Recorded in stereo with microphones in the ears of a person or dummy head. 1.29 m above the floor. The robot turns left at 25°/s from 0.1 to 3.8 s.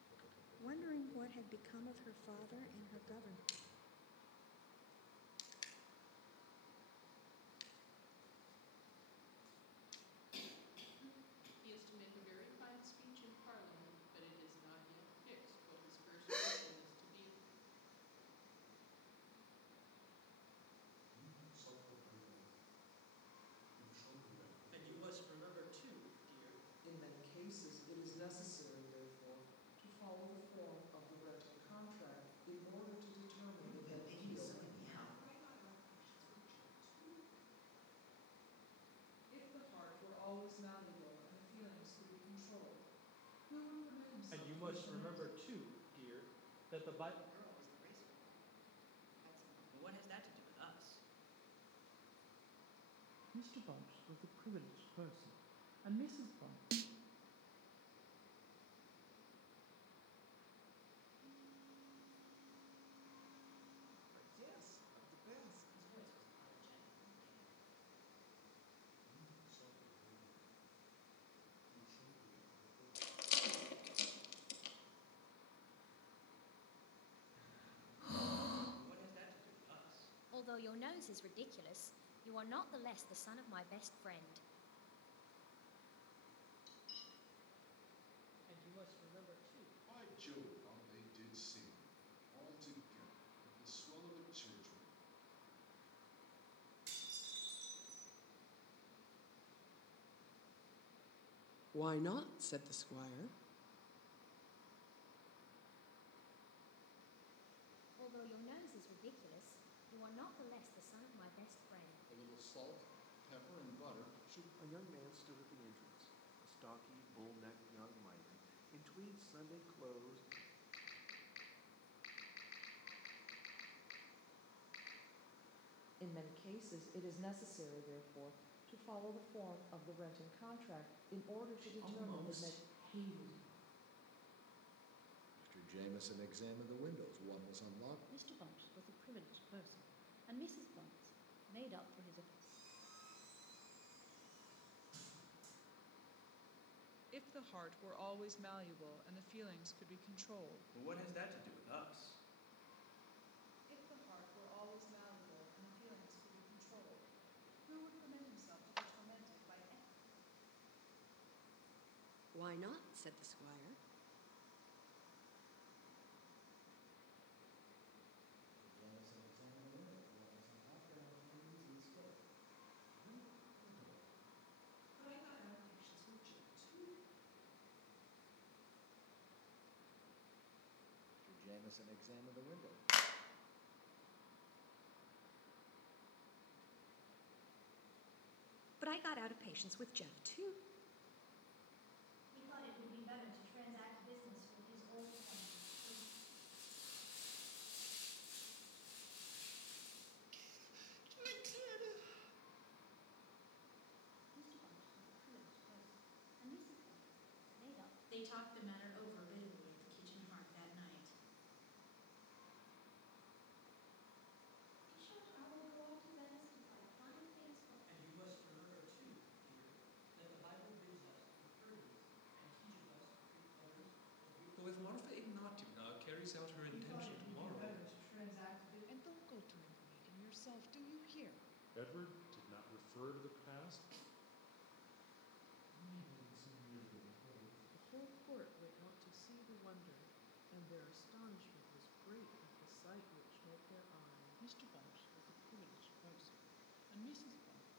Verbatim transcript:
wondering what had become of her father and her government. He is to make a very fine speech in Parliament, but it is not yet fixed what his first mission is to be. And you must remember too, dear, in many cases it is necessary, therefore, to follow the form of the rental contract in order to determine the appeal. If the heart were always malleable and the feelings could be controlled, who would permit himself? And you must remember too, dear, that the Bible girl is the race girl. What has that to do with us? Mister Bunch was a privileged person, and Missus Bunch. Yes, the best. His voice was apologetic. What has that to do with us? Although your nose is ridiculous, you are not the less the son of my best friend. And you must remember too. By Jove, how they did sing, all together, at the swell of a church. Why not? Said the squire. Although your nose is ridiculous, you are not the less the son of my best friend. A little salt, pepper, and butter should... A young man stood at the entrance, a stocky, bull-necked young miner, in tweed Sunday clothes. In many cases, it is necessary, therefore, to follow the form of the renting contract in order to determine the met... Mister Jameson examined the windows. One was unlocked. Mister Bunch was a privileged person, and Missus Bunch made up for his offense. If the heart were always malleable and the feelings could be controlled. But what has that to do with us? If the heart were always malleable and the feelings could be controlled, who would permit himself to be tormented by envy? Why not? Said the squire. Jameson examined the window. But I got out of patience with Jeff, too. He thought it would be better to transact business with his old friend. Mister Bunch was a privileged person, and Missus Bunch made up. They talked the matter over bitterly at the kitchen hearth that night. If Martha Ignatyevna carries out her intention tomorrow... And don't go to the meeting yourself, do you hear? Edward did not refer to the past. The whole court went out to see the wonder, and their astonishment was great at the sight which met their eye. Mister Bunch was a privileged person, and Missus Bunch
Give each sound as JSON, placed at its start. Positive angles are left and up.
{"t": 0.6, "sound": "a woman speaking", "azimuth_deg": 85, "distance_m": 0.6}
{"t": 3.5, "sound": "a crack", "side_deg": 30, "distance_m": 1.0}
{"t": 10.3, "sound": "a cough", "side_deg": 85, "distance_m": 7.5}
{"t": 11.6, "sound": "a woman speaking", "side_deg": 70, "distance_m": 3.0}
{"t": 16.3, "sound": "a gasp", "side_deg": 5, "distance_m": 1.0}
{"t": 21.1, "sound": "a man speaking", "side_deg": -75, "distance_m": 5.0}
{"t": 24.7, "sound": "a woman speaking", "side_deg": -80, "distance_m": 2.5}
{"t": 26.8, "sound": "a woman speaking", "side_deg": 80, "distance_m": 3.0}
{"t": 33.6, "sound": "a man speaking", "side_deg": 70, "distance_m": 7.5}
{"t": 35.1, "sound": "a woman speaking", "side_deg": 50, "distance_m": 4.0}
{"t": 39.3, "sound": "a woman speaking", "side_deg": 65, "distance_m": 3.0}
{"t": 44.3, "sound": "a woman speaking", "side_deg": -10, "distance_m": 1.0}
{"t": 47.2, "sound": "a man speaking", "side_deg": -60, "distance_m": 3.0}
{"t": 49.7, "sound": "a man speaking", "side_deg": -80, "distance_m": 1.6}
{"t": 53.3, "sound": "a woman speaking", "side_deg": -60, "distance_m": 0.7}
{"t": 56.7, "sound": "a snare drum", "side_deg": -50, "distance_m": 0.6}
{"t": 61.1, "sound": "a phone buzzing", "side_deg": -70, "distance_m": 4.5}
{"t": 64.1, "sound": "a woman speaking", "side_deg": -70, "distance_m": 1.2}
{"t": 65.7, "sound": "a man speaking", "side_deg": 80, "distance_m": 5.0}
{"t": 69.0, "sound": "a man speaking", "side_deg": 80, "distance_m": 4.5}
{"t": 73.0, "sound": "a rattle", "side_deg": 55, "distance_m": 1.6}
{"t": 77.3, "sound": "breathing", "side_deg": 75, "distance_m": 7.5}
{"t": 78.8, "sound": "a man speaking", "side_deg": -55, "distance_m": 4.0}
{"t": 80.3, "sound": "a man speaking", "side_deg": 65, "distance_m": 0.6}
{"t": 86.7, "sound": "cutlery clinking", "side_deg": 45, "distance_m": 3.5}
{"t": 88.5, "sound": "a woman speaking", "side_deg": -15, "distance_m": 1.5}
{"t": 89.9, "sound": "a man speaking", "side_deg": 5, "distance_m": 3.0}
{"t": 96.9, "sound": "dishes clattering", "side_deg": -60, "distance_m": 4.0}
{"t": 101.7, "sound": "a woman speaking", "side_deg": 20, "distance_m": 0.5}
{"t": 108.0, "sound": "a man speaking", "side_deg": 80, "distance_m": 0.8}
{"t": 112.1, "sound": "a man speaking", "side_deg": 30, "distance_m": 2.5}
{"t": 114.6, "sound": "a man speaking", "side_deg": -5, "distance_m": 1.1}
{"t": 120.3, "sound": "typing on a keyboard", "side_deg": 60, "distance_m": 4.5}
{"t": 126.0, "sound": "a woman speaking", "side_deg": 5, "distance_m": 0.9}
{"t": 131.6, "sound": "a woman speaking", "side_deg": -45, "distance_m": 1.5}
{"t": 135.4, "sound": "a man speaking", "side_deg": -65, "distance_m": 0.9}
{"t": 138.1, "sound": "a woman speaking", "side_deg": -10, "distance_m": 1.2}
{"t": 142.4, "sound": "a squeak", "side_deg": -80, "distance_m": 4.0}
{"t": 147.1, "sound": "a woman speaking", "side_deg": 0, "distance_m": 0.5}
{"t": 150.7, "sound": "a man speaking", "side_deg": 50, "distance_m": 1.9}
{"t": 153.7, "sound": "a woman speaking", "side_deg": -40, "distance_m": 2.5}
{"t": 158.8, "sound": "a clap", "side_deg": -5, "distance_m": 0.6}
{"t": 162.3, "sound": "a woman speaking", "side_deg": -50, "distance_m": 0.7}
{"t": 168.4, "sound": "a man speaking", "side_deg": -75, "distance_m": 4.5}
{"t": 175.0, "sound": "a woman speaking", "side_deg": 80, "distance_m": 8.5}
{"t": 181.1, "sound": "a man speaking", "side_deg": -15, "distance_m": 1.0}
{"t": 182.9, "sound": "a clap", "side_deg": 80, "distance_m": 1.0}
{"t": 188.8, "sound": "a woman speaking", "side_deg": 10, "distance_m": 0.6}
{"t": 192.3, "sound": "a woman speaking", "side_deg": -55, "distance_m": 4.0}
{"t": 195.0, "sound": "crumpling", "side_deg": 70, "distance_m": 7.0}
{"t": 200.3, "sound": "a sneeze", "side_deg": -50, "distance_m": 1.3}
{"t": 204.3, "sound": "a woman speaking", "side_deg": -10, "distance_m": 2.0}
{"t": 208.1, "sound": "a woman speaking", "side_deg": 65, "distance_m": 3.5}
{"t": 214.9, "sound": "a woman speaking", "side_deg": 75, "distance_m": 6.0}
{"t": 217.9, "sound": "a woman speaking", "side_deg": -55, "distance_m": 4.0}
{"t": 224.6, "sound": "a man speaking", "side_deg": 70, "distance_m": 2.5}
{"t": 226.7, "sound": "a woman speaking", "side_deg": 85, "distance_m": 6.0}
{"t": 228.9, "sound": "a woman speaking", "side_deg": 45, "distance_m": 0.9}
{"t": 231.8, "sound": "a man speaking", "side_deg": 25, "distance_m": 0.8}
{"t": 233.9, "sound": "a snare drum", "side_deg": -50, "distance_m": 3.0}
{"t": 235.7, "sound": "a man speaking", "side_deg": 65, "distance_m": 5.0}
{"t": 237.7, "sound": "a woman speaking", "side_deg": 70, "distance_m": 0.7}
{"t": 244.4, "sound": "a woman speaking", "side_deg": 30, "distance_m": 1.3}